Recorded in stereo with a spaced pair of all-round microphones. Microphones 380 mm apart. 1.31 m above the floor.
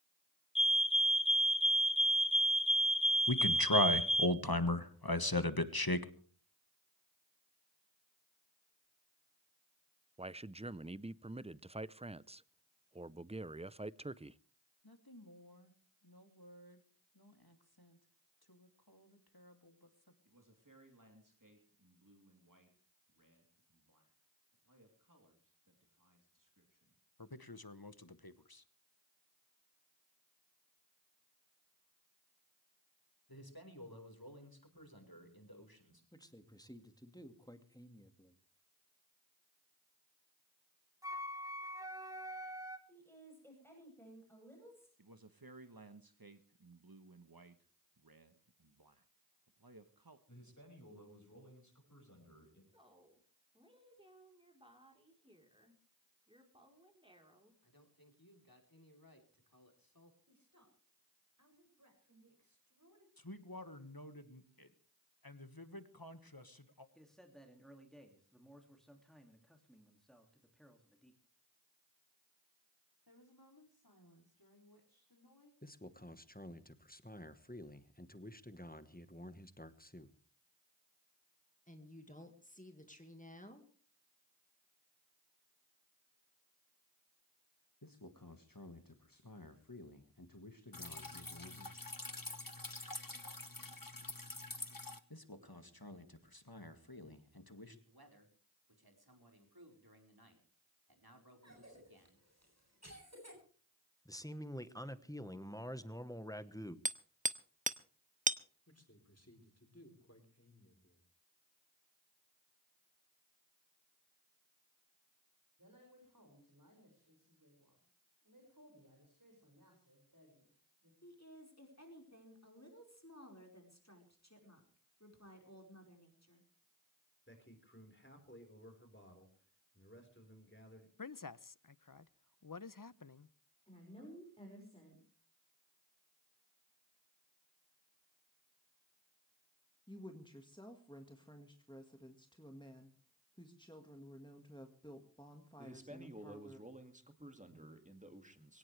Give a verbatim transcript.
We can try, old-timer, I said a bit shaken. Why should Germany be permitted to fight France? Or Bulgaria fight Turkey? Nothing more, no word, no accent, to recall the terrible but sub- It was a fairy landscape in blue and white, red and black, a play of colors that defies description. Her pictures are in most of the papers. The Hispaniola was rolling scoopers under in the oceans, which they proceeded to do quite amiably. He is, if anything, a little... It was a fairy landscape in blue and white, red and black, a play of color. The Hispaniola was rolling scoopers under in... So, lay down your body here, your bow and arrow. I don't think you've got any right to call it salt. He stopped, out of breath from the extraordinary... Sweetwater noted it, and the vivid contrast it all. It is said that in early days, the Moors were some time in accustoming themselves to the perils of the deep. There was a moment of silence during which the noise... This will cause Charlie to perspire freely and to wish to God he had worn his dark suit. And you don't see the tree now? This will cause Charlie to perspire freely and to wish to God he had worn his... This will cause Charlie to perspire freely and to wish... The weather, which had somewhat improved during the night, had now broken loose again. The seemingly unappealing Mars Normal ragout, which they proceeded to do quite amiably. Then I went home to my mistress Sweetwater, and they told me I was scarcely master of begging. He is, if anything, a little smaller than Striped Chipmunk, replied Old Mother Nature. Becky crooned happily over her bottle, and the rest of them gathered. Princess, I cried, what is happening? And I've known you ever since. You wouldn't yourself rent a furnished residence to a man whose children were known to have built bonfires. The Hispaniola was rolling scoopers under in the oceans.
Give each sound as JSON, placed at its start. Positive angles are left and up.
{"t": 0.6, "sound": "a fire alarm", "side_deg": 15, "distance_m": 1.4}
{"t": 3.3, "sound": "a man speaking", "side_deg": 75, "distance_m": 1.4}
{"t": 10.2, "sound": "a man speaking", "side_deg": -15, "distance_m": 0.5}
{"t": 14.8, "sound": "a woman speaking", "side_deg": 85, "distance_m": 2.5}
{"t": 20.2, "sound": "a man speaking", "side_deg": -60, "distance_m": 3.0}
{"t": 27.2, "sound": "a man speaking", "side_deg": 75, "distance_m": 1.0}
{"t": 33.3, "sound": "a man speaking", "side_deg": 75, "distance_m": 4.5}
{"t": 36.1, "sound": "a man speaking", "side_deg": 10, "distance_m": 1.8}
{"t": 41.0, "sound": "a flute", "side_deg": -10, "distance_m": 1.9}
{"t": 42.9, "sound": "a woman speaking", "side_deg": 5, "distance_m": 9.0}
{"t": 45.0, "sound": "a man speaking", "side_deg": -75, "distance_m": 1.1}
{"t": 50.3, "sound": "a man speaking", "side_deg": 55, "distance_m": 6.0}
{"t": 52.7, "sound": "a woman speaking", "side_deg": -15, "distance_m": 4.0}
{"t": 57.6, "sound": "a man speaking", "side_deg": 70, "distance_m": 3.5}
{"t": 60.3, "sound": "a woman speaking", "side_deg": -50, "distance_m": 6.0}
{"t": 63.2, "sound": "a man speaking", "side_deg": 75, "distance_m": 1.6}
{"t": 67.0, "sound": "a man speaking", "side_deg": 0, "distance_m": 2.5}
{"t": 73.1, "sound": "a woman speaking", "side_deg": 70, "distance_m": 3.0}
{"t": 75.6, "sound": "a man speaking", "side_deg": 25, "distance_m": 1.2}
{"t": 81.7, "sound": "a woman speaking", "side_deg": 20, "distance_m": 1.8}
{"t": 87.8, "sound": "a man speaking", "side_deg": 65, "distance_m": 1.5}
{"t": 90.7, "sound": "dripping", "side_deg": 65, "distance_m": 1.2}
{"t": 95.1, "sound": "a man speaking", "side_deg": 75, "distance_m": 2.0}
{"t": 97.9, "sound": "a man speaking", "side_deg": -85, "distance_m": 4.5}
{"t": 101.4, "sound": "a cough", "side_deg": -45, "distance_m": 9.0}
{"t": 104.0, "sound": "a man speaking", "side_deg": 10, "distance_m": 1.1}
{"t": 106.8, "sound": "hammering", "side_deg": -20, "distance_m": 0.7}
{"t": 108.7, "sound": "a man speaking", "side_deg": 45, "distance_m": 3.5}
{"t": 115.6, "sound": "a man speaking", "side_deg": -60, "distance_m": 5.5}
{"t": 121.0, "sound": "a woman speaking", "side_deg": 45, "distance_m": 5.0}
{"t": 127.3, "sound": "a man speaking", "side_deg": 30, "distance_m": 4.5}
{"t": 131.0, "sound": "a man speaking", "side_deg": 60, "distance_m": 0.6}
{"t": 133.7, "sound": "a woman speaking", "side_deg": 15, "distance_m": 5.5}
{"t": 139.9, "sound": "a woman speaking", "side_deg": 10, "distance_m": 1.7}
{"t": 145.6, "sound": "a man speaking", "side_deg": -20, "distance_m": 2.0}